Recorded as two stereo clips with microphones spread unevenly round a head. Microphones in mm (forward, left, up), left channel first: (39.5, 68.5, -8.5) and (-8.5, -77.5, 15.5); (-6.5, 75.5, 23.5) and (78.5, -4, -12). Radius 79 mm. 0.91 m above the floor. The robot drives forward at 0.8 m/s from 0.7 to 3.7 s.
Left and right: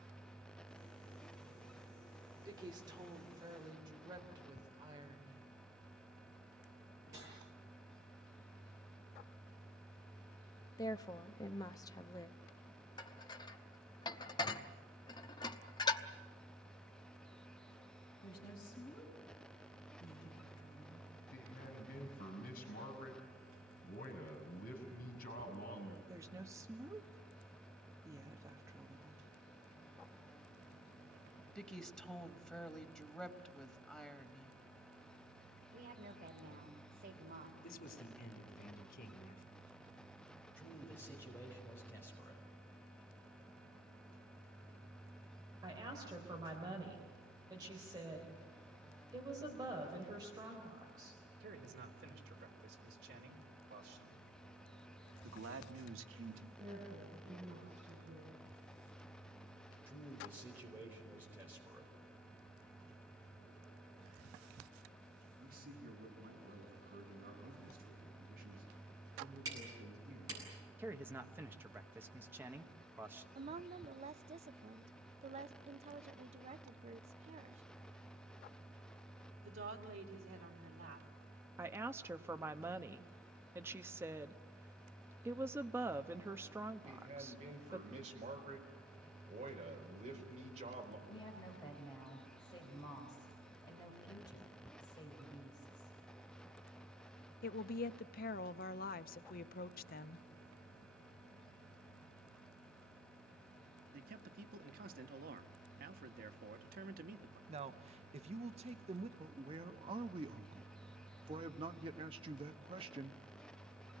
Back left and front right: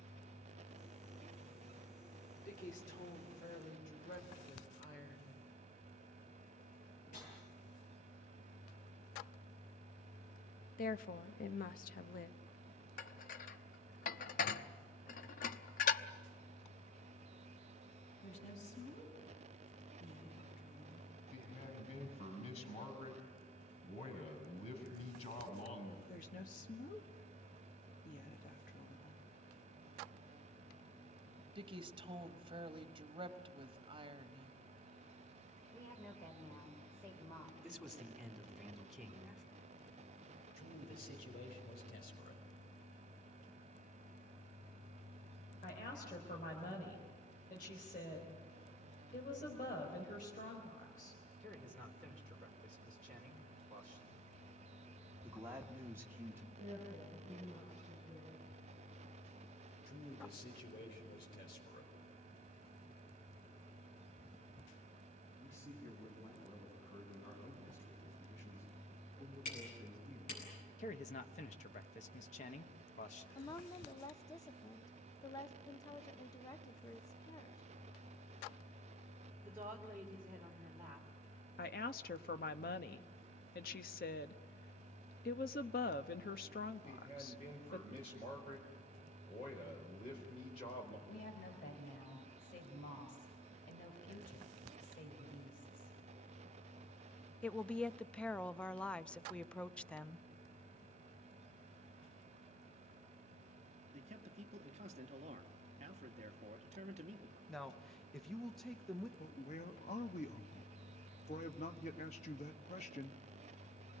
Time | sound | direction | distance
2.5 | a woman speaking | 175° right | 2.5 m
7.0 | a whoosh | straight behind | 9 m
10.8 | a woman speaking | 135° left | 0.8 m
13.0 | dishes clattering | 140° left | 0.9 m
18.2 | a woman speaking | 135° left | 7 m
21.2 | a man speaking | 110° left | 5.5 m
26.1 | a woman speaking | 175° left | 1.5 m
31.6 | a woman speaking | 10° right | 1.3 m
35.7 | a woman speaking | 145° right | 3.5 m
37.6 | a man speaking | 45° left | 3 m
40.5 | a man speaking | 150° left | 5.5 m
45.6 | a woman speaking | 175° right | 4 m
51.4 | a man speaking | 135° right | 3.5 m
55.2 | a man speaking | 115° right | 1.6 m
56.6 | a woman speaking | 165° right | 8 m
59.9 | a man speaking | 170° left | 4.5 m
65.4 | a man speaking | 145° right | 7 m
69.5 | hammering | straight behind | 9.5 m
70.8 | a man speaking | 170° left | 1.2 m
73.3 | a woman speaking | 150° right | 0.6 m
79.4 | a woman speaking | 120° right | 2.5 m
81.6 | a woman speaking | 175° left | 0.8 m
86.8 | a man speaking | 160° right | 4.5 m
91.1 | a woman speaking | 140° left | 4 m
97.4 | a woman speaking | 50° left | 0.7 m
103.9 | a man speaking | 75° right | 1.0 m
107.5 | a man speaking | 105° right | 0.8 m
109.2 | a man speaking | 170° right | 0.9 m